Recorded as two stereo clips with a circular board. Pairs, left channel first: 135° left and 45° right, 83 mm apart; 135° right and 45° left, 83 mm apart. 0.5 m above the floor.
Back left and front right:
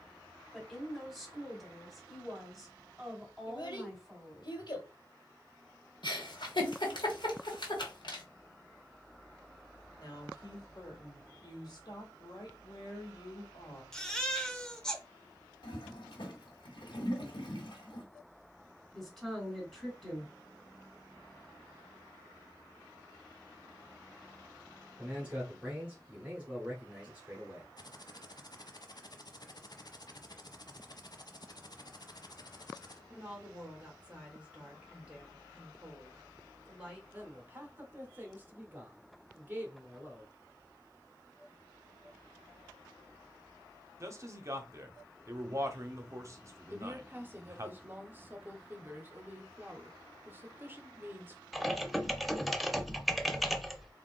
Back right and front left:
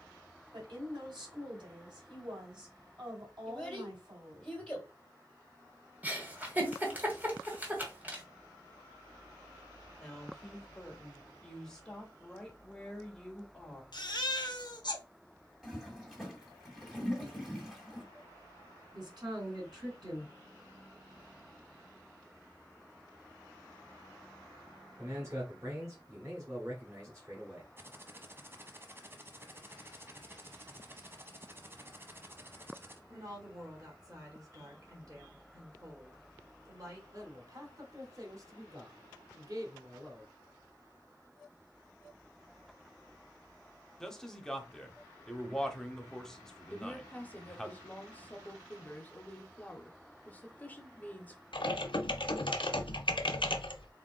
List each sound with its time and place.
0.5 s a woman speaking: 45° left, 2.5 m
3.5 s a child speaking: 140° left, 1.8 m
6.0 s a giggle: 115° left, 1.4 m
10.0 s a woman speaking: 145° left, 1.7 m
13.9 s a baby crying: 145° right, 0.8 m
15.6 s a toilet flushing: 135° left, 1.7 m
18.9 s a woman speaking: 50° left, 3 m
25.0 s a man speaking: 15° left, 1.4 m
27.8 s typing on a keyboard: 105° left, 0.7 m
33.1 s a woman speaking: 20° left, 1.9 m
37.1 s a man speaking: 15° left, 1.1 m
44.0 s a man speaking: 55° right, 0.8 m
46.7 s a woman speaking: 85° right, 0.7 m
51.5 s typing on a keyboard: 135° right, 0.5 m